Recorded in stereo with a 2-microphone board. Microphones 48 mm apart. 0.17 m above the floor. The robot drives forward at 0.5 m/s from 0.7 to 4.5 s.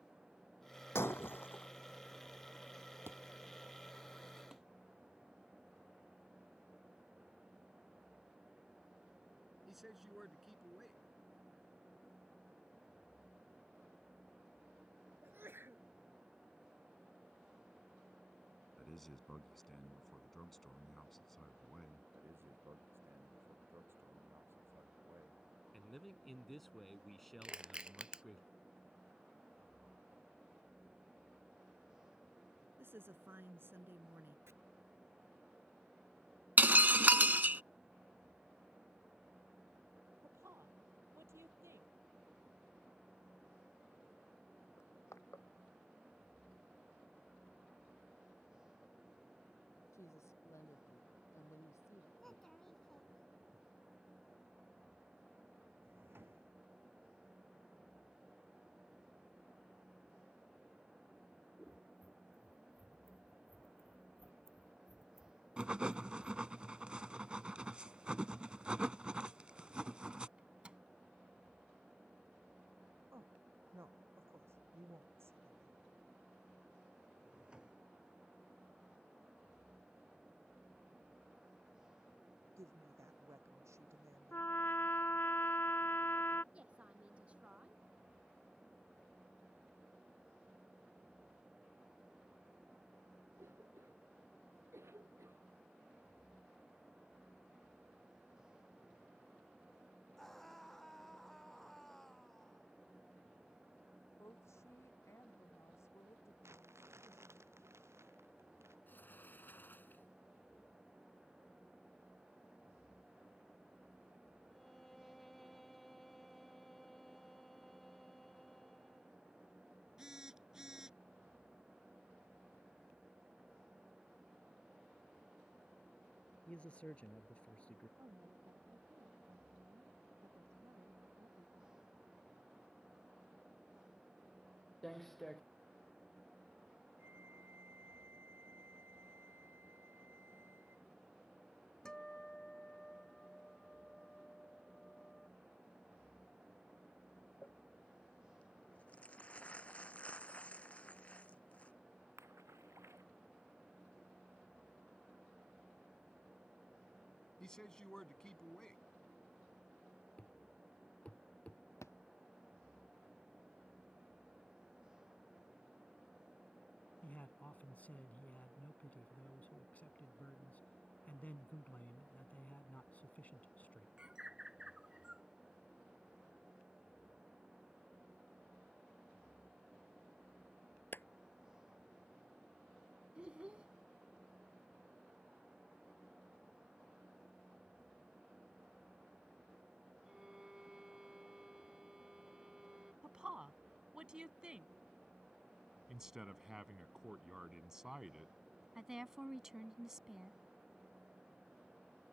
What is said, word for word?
He says you were to keep awake. That is his buggy standing before the drugstore on the opposite side of the way. That is his buggy standing before the drugstore on the opposite side of the way. And living in this way, we shall have much greater. This is a fine Sunday morning. Papa, what do you think? She's a splendid girl, and when you see her... Oh, no, of course, you won't. Give me that weapon, she demanded. Yes, I mean to try. Both she and the mouse were ridiculous. He is a surgeon of the first degree. Oh, no, that's okay. Thanks, Dad. He says you were to keep awake. He had often said he had no pity for those who accepted burdens and then complained that they had not sufficient strength. Mm-hmm. Papa, what do you think? Instead of having a courtyard inside it, I therefore returned in despair.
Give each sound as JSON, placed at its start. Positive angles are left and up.
{"t": 0.9, "sound": "breaking glass", "side_deg": 60}
{"t": 3.1, "sound": "a thud", "side_deg": -65}
{"t": 4.5, "sound": "tapping", "side_deg": -10}
{"t": 9.7, "sound": "a man speaking", "side_deg": 0}
{"t": 15.2, "sound": "a sneeze", "side_deg": -55}
{"t": 18.8, "sound": "a man speaking", "side_deg": 10}
{"t": 22.1, "sound": "a man speaking", "side_deg": -55}
{"t": 25.7, "sound": "a man speaking", "side_deg": 5}
{"t": 27.4, "sound": "crushing", "side_deg": -20}
{"t": 32.8, "sound": "a woman speaking", "side_deg": -50}
{"t": 34.5, "sound": "chopping", "side_deg": -65}
{"t": 36.6, "sound": "breaking glass", "side_deg": -40}
{"t": 40.2, "sound": "a woman speaking", "side_deg": -70}
{"t": 44.8, "sound": "crushing", "side_deg": 80}
{"t": 49.9, "sound": "a woman speaking", "side_deg": 75}
{"t": 52.2, "sound": "a child speaking", "side_deg": 5}
{"t": 55.8, "sound": "a drawer", "side_deg": -55}
{"t": 61.6, "sound": "scissors", "side_deg": 5}
{"t": 65.6, "sound": "writing", "side_deg": -20}
{"t": 70.4, "sound": "a microwave", "side_deg": -20}
{"t": 73.1, "sound": "a woman speaking", "side_deg": -55}
{"t": 77.2, "sound": "a drawer", "side_deg": -15}
{"t": 82.6, "sound": "a woman speaking", "side_deg": -80}
{"t": 84.3, "sound": "a trumpet", "side_deg": 45}
{"t": 86.5, "sound": "a woman speaking", "side_deg": -30}
{"t": 93.4, "sound": "a cough", "side_deg": -65}
{"t": 100.2, "sound": "a scream", "side_deg": 5}
{"t": 104.2, "sound": "a woman speaking", "side_deg": 70}
{"t": 106.4, "sound": "crumpling", "side_deg": -65}
{"t": 108.9, "sound": "a sliding door", "side_deg": 40}
{"t": 114.5, "sound": "a violin", "side_deg": 0}
{"t": 120.0, "sound": "a phone buzzing", "side_deg": -10}
{"t": 126.5, "sound": "a man speaking", "side_deg": 30}
{"t": 128.0, "sound": "a woman speaking", "side_deg": -65}
{"t": 134.8, "sound": "footsteps", "side_deg": 0}
{"t": 137.0, "sound": "a flute", "side_deg": -50}
{"t": 141.8, "sound": "a guitar", "side_deg": 10}
{"t": 147.4, "sound": "crumpling", "side_deg": 25}
{"t": 152.2, "sound": "a splash", "side_deg": -70}
{"t": 157.4, "sound": "a man speaking", "side_deg": 15}
{"t": 160.2, "sound": "a thud", "side_deg": 30}
{"t": 161.8, "sound": "a thud", "side_deg": 80}
{"t": 167.0, "sound": "a man speaking", "side_deg": 35}
{"t": 174.0, "sound": "a bird", "side_deg": -20}
{"t": 180.9, "sound": "a clap", "side_deg": 45}
{"t": 183.2, "sound": "a child speaking", "side_deg": -25}
{"t": 190.0, "sound": "a violin", "side_deg": -15}
{"t": 193.0, "sound": "a woman speaking", "side_deg": -20}
{"t": 195.9, "sound": "a man speaking", "side_deg": -10}
{"t": 198.8, "sound": "a woman speaking", "side_deg": -10}